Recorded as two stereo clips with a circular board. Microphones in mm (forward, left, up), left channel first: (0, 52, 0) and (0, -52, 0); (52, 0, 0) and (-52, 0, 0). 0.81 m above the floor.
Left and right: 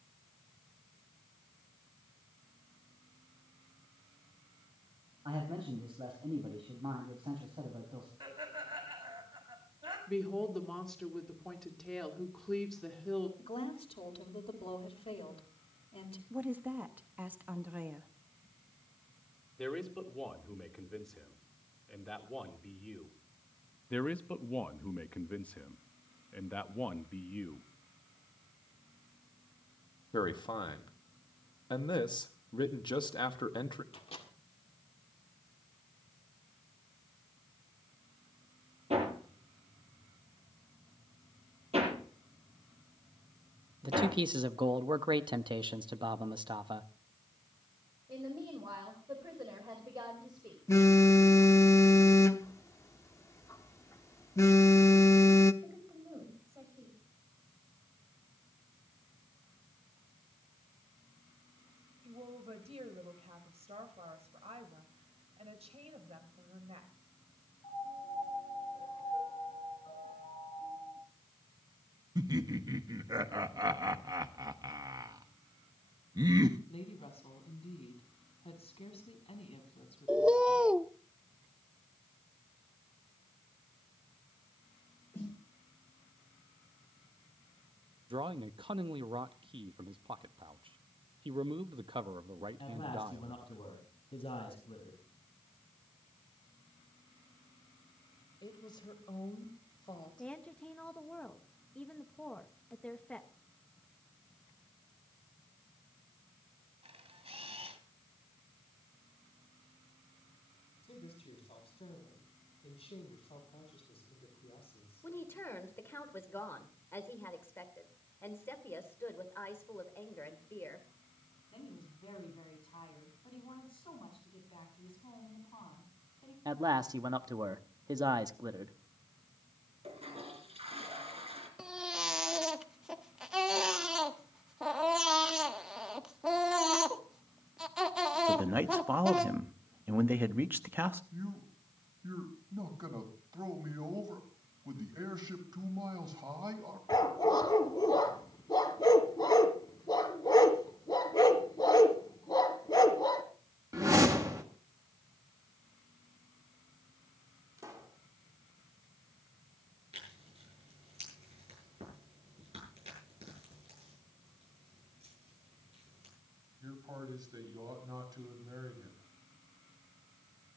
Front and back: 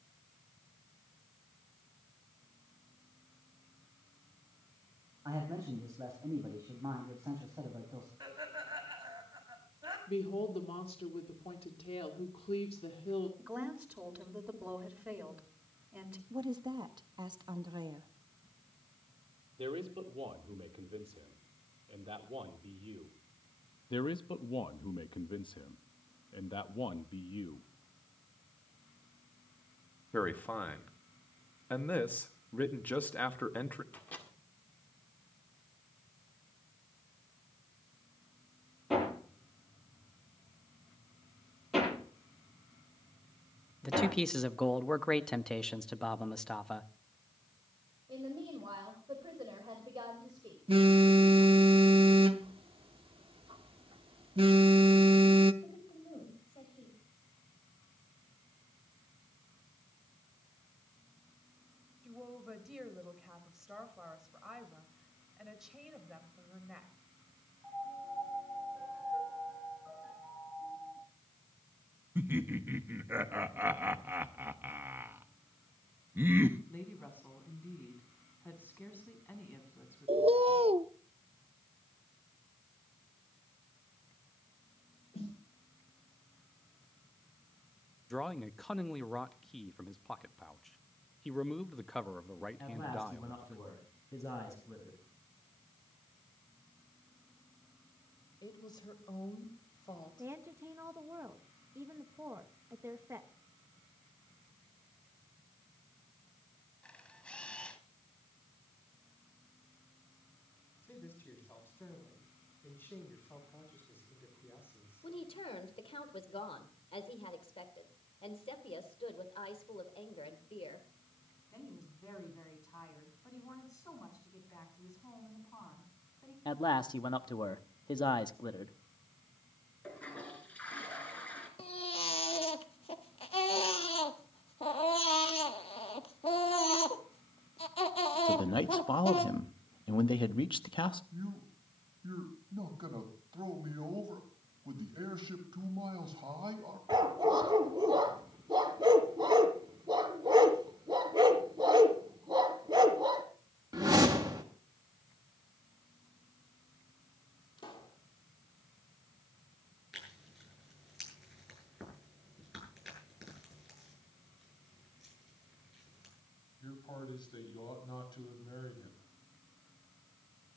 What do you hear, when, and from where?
5.2 s a man speaking: 120° right, 4.5 m
8.2 s laughter: 130° right, 7 m
10.1 s a woman speaking: 5° left, 2.5 m
13.4 s a woman speaking: 100° left, 3.5 m
16.3 s a woman speaking: 160° right, 1.3 m
19.6 s a man speaking: 175° left, 2.5 m
23.9 s a man speaking: 15° left, 0.6 m
30.1 s a man speaking: 70° left, 1.3 m
33.9 s a microwave: 75° left, 2 m
38.9 s hammering: 90° right, 8.5 m
43.8 s a man speaking: 85° right, 0.8 m
48.1 s a woman speaking: 135° right, 3.5 m
50.7 s a phone buzzing: 150° left, 0.8 m
55.6 s a woman speaking: 30° right, 5.5 m
62.0 s a woman speaking: 95° right, 3 m
67.6 s a piano: 95° left, 4.5 m
72.2 s laughter: 120° right, 1.1 m
76.7 s a woman speaking: 70° left, 5 m
80.1 s a bird: 170° right, 0.6 m
85.1 s a snare drum: 20° left, 8.5 m
88.1 s a man speaking: 85° right, 0.6 m
92.6 s a man speaking: 60° left, 5 m
98.4 s a woman speaking: 45° left, 3 m
100.2 s a woman speaking: 160° left, 1.1 m
106.8 s a camera shutter: 80° right, 1.9 m
110.8 s a man speaking: 70° left, 5.5 m
115.0 s a woman speaking: 25° left, 2.5 m
121.5 s a woman speaking: 55° left, 7.5 m
126.5 s a man speaking: 40° right, 0.9 m
129.8 s a toilet flushing: 75° right, 3 m
131.6 s a baby crying: 5° right, 1.2 m
138.2 s a man speaking: 25° right, 0.8 m
141.1 s a man speaking: 140° right, 4 m
146.9 s a dog barking: 135° left, 1.8 m
153.7 s a whoosh: 140° right, 1.7 m
157.6 s a pop: 35° right, 2.5 m
159.9 s tearing paper: 90° right, 8.5 m
166.6 s a man speaking: 40° right, 5.5 m